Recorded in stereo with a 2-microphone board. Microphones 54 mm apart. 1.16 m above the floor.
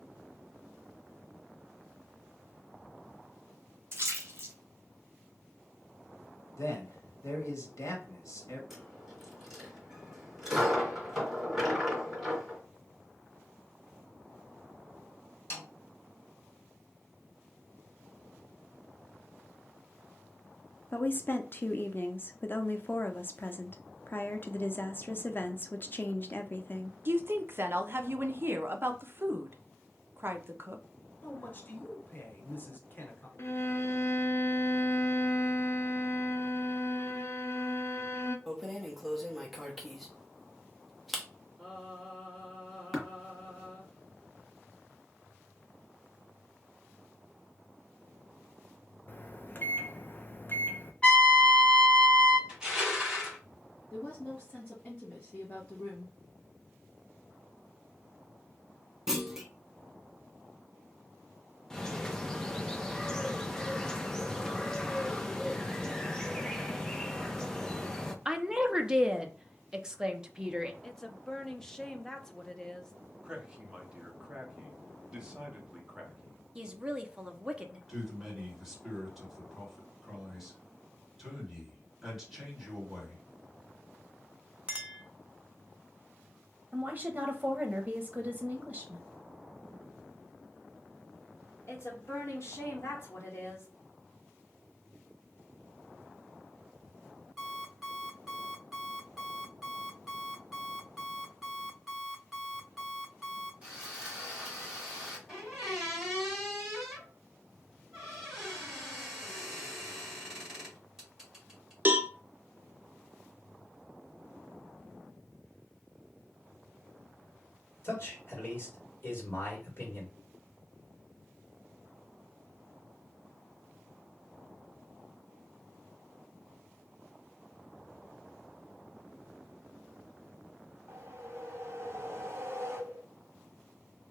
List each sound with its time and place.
3.9 s a splash: 45° right (ahead or behind), 1.1 m
6.6 s a man speaking: 70° left (ahead or behind), 1.4 m
8.7 s a dropped coin: 5° right (ahead or behind), 3 m
15.5 s a snare drum: 55° left (ahead or behind), 1.9 m
20.9 s a woman speaking: 40° left (ahead or behind), 0.6 m
27.1 s a woman speaking: 45° right (ahead or behind), 0.6 m
31.2 s a man speaking: 35° left (ahead or behind), 1.0 m
33.4 s a violin: 50° left (ahead or behind), 0.5 m
38.5 s keys jangling: centre (ahead or behind), 0.8 m
41.6 s singing: 5° left (ahead or behind), 2.5 m
42.9 s tapping: centre (ahead or behind), 2.0 m
49.1 s a microwave: 35° left (ahead or behind), 0.5 m
51.0 s a trumpet: 20° left (ahead or behind), 1.5 m
52.5 s crushing: 15° right (ahead or behind), 1.3 m
53.9 s a woman speaking: 20° left (ahead or behind), 1.3 m
59.1 s a clunk: 5° right (ahead or behind), 0.7 m
61.7 s a bird: 15° left (ahead or behind), 0.5 m
68.2 s a woman speaking: 15° right (ahead or behind), 0.6 m
70.8 s a woman speaking: 10° left (ahead or behind), 0.6 m
73.2 s a man speaking: 15° right (ahead or behind), 1.0 m
76.5 s a woman speaking: 20° right (ahead or behind), 0.6 m
77.9 s a man speaking: 5° right (ahead or behind), 2.5 m
84.7 s a clink: 20° right (ahead or behind), 0.6 m
86.7 s a woman speaking: 25° right (ahead or behind), 0.6 m
91.7 s a woman speaking: 55° left (ahead or behind), 1.6 m
97.4 s an alarm clock: 5° right (ahead or behind), 2.5 m
103.6 s sawing: 15° right (ahead or behind), 1.9 m
105.3 s a squeak: 10° right (ahead or behind), 2.0 m
111.8 s a cowbell: 35° right (ahead or behind), 0.5 m
117.8 s a man speaking: 50° left (ahead or behind), 1.8 m
130.9 s a whoosh: 55° right (ahead or behind), 0.8 m